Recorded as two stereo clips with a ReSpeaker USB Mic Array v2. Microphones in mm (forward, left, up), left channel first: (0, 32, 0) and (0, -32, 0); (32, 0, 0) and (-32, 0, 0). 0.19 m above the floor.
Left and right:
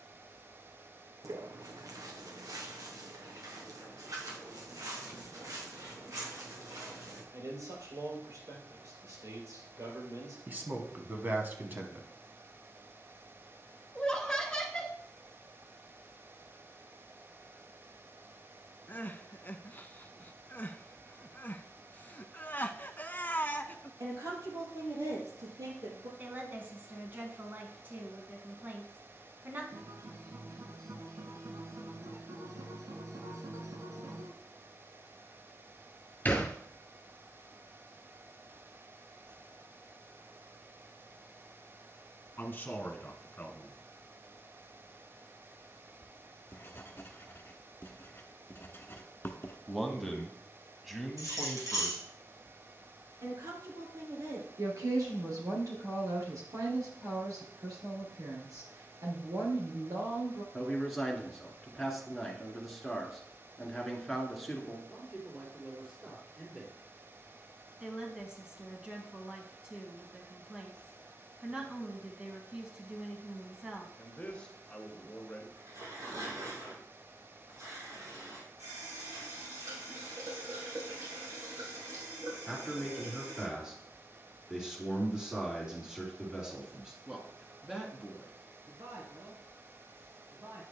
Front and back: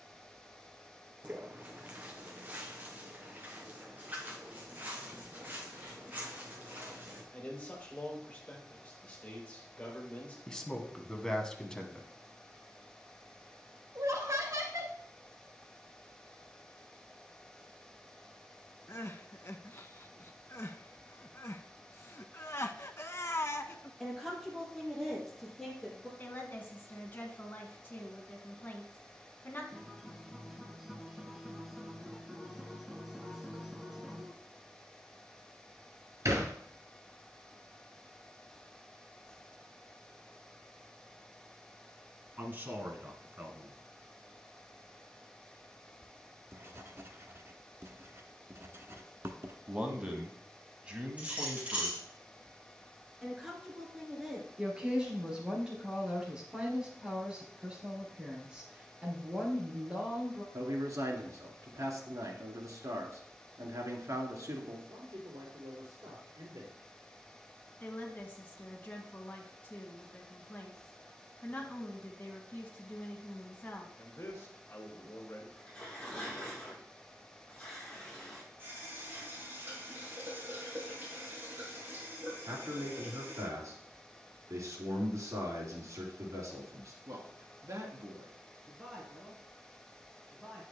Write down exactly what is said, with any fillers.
And in such long perspectives, the states, governments, He smoked the vast contentment. And a comfortable thing it is to think that But they led their sister a dreadful life, too, with their complaints. For nothing. I'm sorry, Doctor Calhoun. London, June twenty-first. And a comfortable thing it is. The occasion was one to call out his finest powers of personal appearance, and one he long ago Toby resigned himself to pass the night under the stars, and having found a suitable Some people like the overstuffed, ending. They led their sister a dreadful life, too, with their complaints. For not only did they refuse to do anything themselves. And this I will do more ready. After making her fast, they swarmed the sides and searched the vessel from... Well, that boy. Goodbye, Bill. Goodbye.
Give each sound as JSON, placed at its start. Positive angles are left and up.
{"t": 1.2, "sound": "footsteps", "azimuth_deg": -115, "distance_m": 1.1}
{"t": 7.3, "sound": "a man speaking", "azimuth_deg": -65, "distance_m": 4.0}
{"t": 10.5, "sound": "a man speaking", "azimuth_deg": -70, "distance_m": 1.1}
{"t": 13.9, "sound": "laughter", "azimuth_deg": 170, "distance_m": 2.0}
{"t": 18.9, "sound": "crying", "azimuth_deg": 40, "distance_m": 0.5}
{"t": 24.0, "sound": "a woman speaking", "azimuth_deg": -85, "distance_m": 4.5}
{"t": 26.2, "sound": "a woman speaking", "azimuth_deg": -40, "distance_m": 1.5}
{"t": 29.7, "sound": "a guitar", "azimuth_deg": -95, "distance_m": 1.0}
{"t": 36.2, "sound": "a thud", "azimuth_deg": 150, "distance_m": 1.7}
{"t": 42.4, "sound": "a man speaking", "azimuth_deg": 140, "distance_m": 1.8}
{"t": 46.0, "sound": "writing", "azimuth_deg": 140, "distance_m": 0.9}
{"t": 49.7, "sound": "a man speaking", "azimuth_deg": 180, "distance_m": 1.2}
{"t": 51.2, "sound": "keys jangling", "azimuth_deg": -110, "distance_m": 3.0}
{"t": 53.2, "sound": "a woman speaking", "azimuth_deg": -95, "distance_m": 2.5}
{"t": 54.6, "sound": "a woman speaking", "azimuth_deg": -105, "distance_m": 3.0}
{"t": 60.5, "sound": "a man speaking", "azimuth_deg": -175, "distance_m": 2.0}
{"t": 64.9, "sound": "a man speaking", "azimuth_deg": -170, "distance_m": 4.0}
{"t": 67.8, "sound": "a woman speaking", "azimuth_deg": -25, "distance_m": 1.6}
{"t": 74.0, "sound": "a man speaking", "azimuth_deg": 25, "distance_m": 2.0}
{"t": 75.5, "sound": "tearing paper", "azimuth_deg": -75, "distance_m": 4.5}
{"t": 78.6, "sound": "a running tap", "azimuth_deg": -125, "distance_m": 4.5}
{"t": 82.5, "sound": "a man speaking", "azimuth_deg": -165, "distance_m": 3.0}
{"t": 87.1, "sound": "a man speaking", "azimuth_deg": -170, "distance_m": 1.9}
{"t": 88.7, "sound": "a man speaking", "azimuth_deg": -85, "distance_m": 2.5}